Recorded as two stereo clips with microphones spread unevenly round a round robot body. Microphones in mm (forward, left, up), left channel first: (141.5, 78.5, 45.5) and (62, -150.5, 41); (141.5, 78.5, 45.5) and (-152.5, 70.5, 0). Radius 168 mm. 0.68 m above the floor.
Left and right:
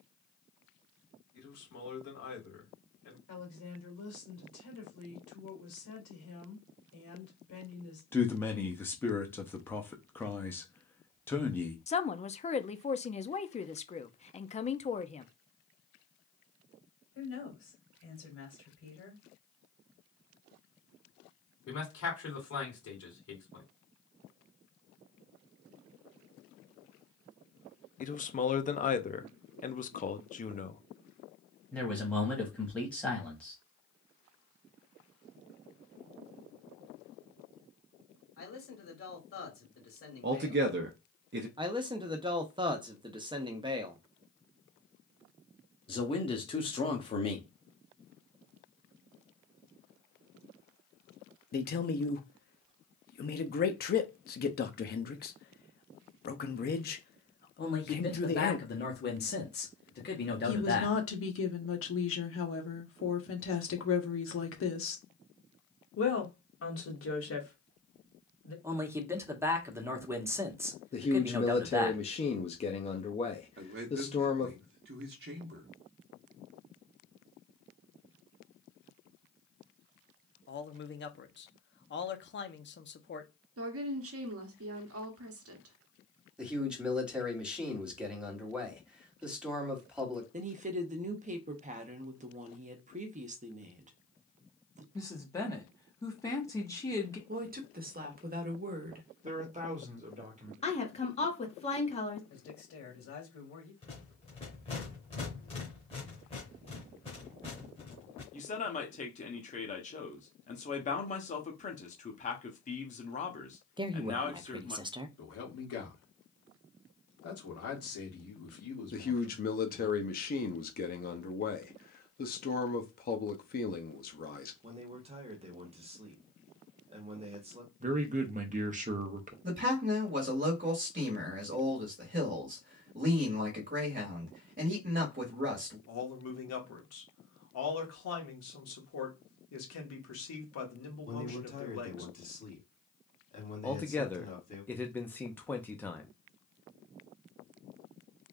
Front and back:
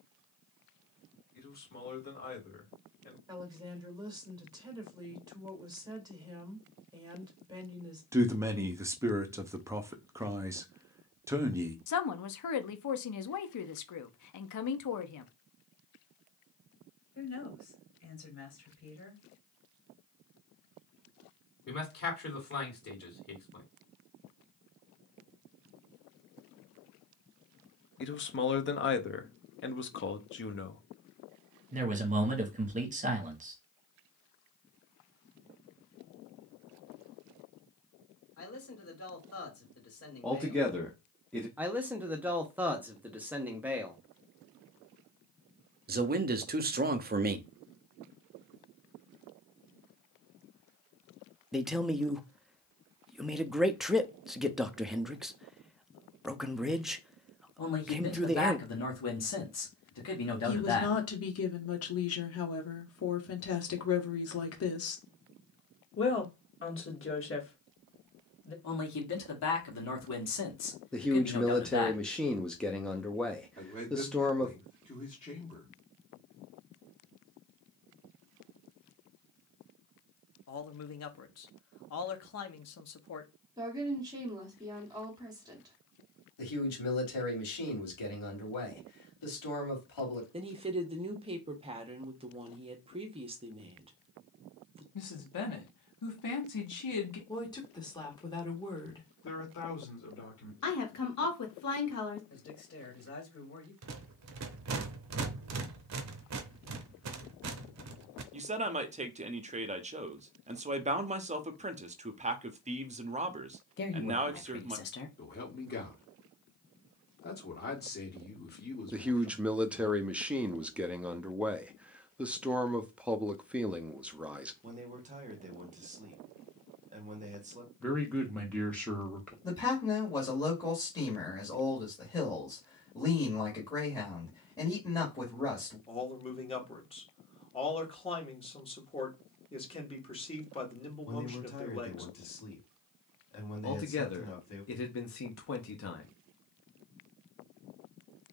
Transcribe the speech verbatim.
It was smaller than either. And Alexander listened attentively to what was said to him, and, bending his... To the many the spirit of the prophet cries, "Turn ye." Someone was hurriedly forcing his way through this group and coming toward him. "Who knows?" answered Master Peter. "We must capture the flying stages," he explained. It was smaller than either, and was called Juno. There was a moment of complete silence. I listened to the dull thuds of the descending All bale. Altogether, it... I listened to the dull thuds of the descending bale. The wind is too strong for me. They tell me you... you made a great trip to get Doctor Hendricks. Broken bridge. Only came through the back air. of the North Wind since. There could be no doubt of that. He was not to be given much leisure, however, for fantastic reveries like this. "Well," answered Joseph. Only he'd been to the back of the North Wind since. The huge no military machine was getting underway. The storm of... to his chamber. All are moving upwards. All are climbing some support. Dogged and shameless beyond all precedent. The huge military machine was getting underway. The storm of public... Then he fitted the new paper pattern with the one he had previously made. Missus Bennet, who fancied she had... G well, I took the slap without a word. There are thousands of documents. I have come off with flying colors. As Dick stared, his eyes grew more deep. You said I might take to any trade I chose, and so I bound myself apprentice to a pack of thieves and robbers. There you and now I've served my sister. So help me God. That's what I'd say to you if you was... The huge military machine was getting underway. The storm of public feeling was rising. When they were tired, they went to sleep. And when they had slept... Very good, my dear sir. The Patna was a local steamer as old as the hills, lean like a greyhound, and eaten up with rust. All are moving upwards. All are climbing some support, as can be perceived by the nimble when motion of tired, their legs. They went to sleep. And when they Altogether, had enough, they... it had been seen twenty times.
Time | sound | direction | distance
1.4 | a man speaking | 65° left | 2.5 m
3.3 | a woman speaking | 105° left | 1.9 m
8.1 | a man speaking | 145° left | 0.6 m
11.9 | a woman speaking | 10° left | 0.7 m
17.1 | a woman speaking | 45° left | 2.5 m
21.7 | a man speaking | 55° left | 3 m
28.0 | a man speaking | 40° left | 0.7 m
31.7 | a man speaking | 155° left | 1.2 m
38.4 | a man speaking | 45° left | 2.5 m
40.2 | a man speaking | 95° right | 0.7 m
41.6 | a man speaking | 130° right | 0.7 m
45.9 | a man speaking | 140° left | 0.7 m
51.5 | a man speaking | 105° left | 0.6 m
57.6 | a man speaking | 30° left | 1.3 m
60.4 | a woman speaking | 45° left | 1.2 m
66.0 | a woman speaking | 50° left | 2 m
68.6 | a man speaking | 30° right | 1.4 m
70.9 | a man speaking | 105° left | 0.6 m
73.6 | a man speaking | 70° right | 1.0 m
80.5 | a man speaking | 35° left | 0.9 m
83.6 | a woman speaking | 105° right | 1.0 m
86.4 | a man speaking | 25° right | 2 m
90.3 | a woman speaking | 140° right | 0.7 m
95.0 | a woman speaking | 5° right | 1.2 m
97.3 | a woman speaking | 80° right | 1.3 m
99.2 | a man speaking | 50° right | 1.3 m
100.6 | a woman speaking | 15° left | 1.5 m
102.3 | a man speaking | 45° left | 2.5 m
103.8 | a rattle | 145° left | 0.8 m
108.3 | a man speaking | 130° left | 0.8 m
113.8 | a woman speaking | 50° right | 0.7 m
115.2 | a man speaking | 60° left | 2 m
118.9 | a man speaking | 105° left | 0.7 m
124.6 | a man speaking | 155° right | 1.0 m
127.8 | a man speaking | 95° right | 0.7 m
129.4 | a man speaking | 80° right | 1.5 m
135.9 | a man speaking | 75° left | 1.6 m
141.1 | a man speaking | 15° left | 2.5 m
143.6 | a man speaking | 10° right | 0.7 m